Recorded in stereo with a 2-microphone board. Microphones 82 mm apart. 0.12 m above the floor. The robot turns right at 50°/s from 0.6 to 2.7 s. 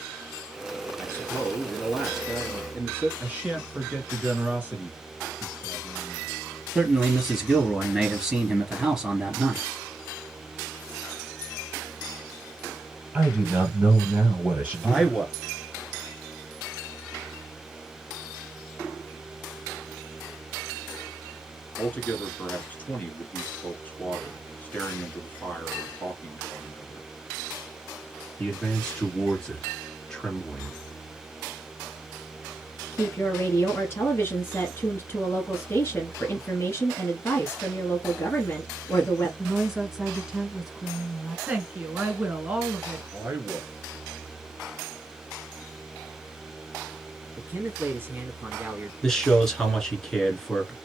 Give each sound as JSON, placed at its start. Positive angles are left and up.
{"t": 1.0, "sound": "a man speaking", "azimuth_deg": 130, "distance_m": 1.5}
{"t": 3.2, "sound": "a man speaking", "side_deg": -20, "distance_m": 1.8}
{"t": 6.8, "sound": "a man speaking", "side_deg": -10, "distance_m": 2.0}
{"t": 13.1, "sound": "a man speaking", "side_deg": -25, "distance_m": 2.0}
{"t": 14.8, "sound": "a man speaking", "side_deg": -5, "distance_m": 1.3}
{"t": 21.8, "sound": "a man speaking", "side_deg": 20, "distance_m": 1.5}
{"t": 28.4, "sound": "a man speaking", "side_deg": 5, "distance_m": 1.7}
{"t": 32.9, "sound": "a woman speaking", "side_deg": 30, "distance_m": 1.2}
{"t": 39.4, "sound": "a woman speaking", "side_deg": -5, "distance_m": 1.1}
{"t": 41.5, "sound": "a woman speaking", "side_deg": -20, "distance_m": 1.2}
{"t": 43.1, "sound": "a man speaking", "side_deg": -35, "distance_m": 1.6}
{"t": 47.4, "sound": "a man speaking", "side_deg": -30, "distance_m": 1.4}
{"t": 49.0, "sound": "a man speaking", "side_deg": 5, "distance_m": 1.5}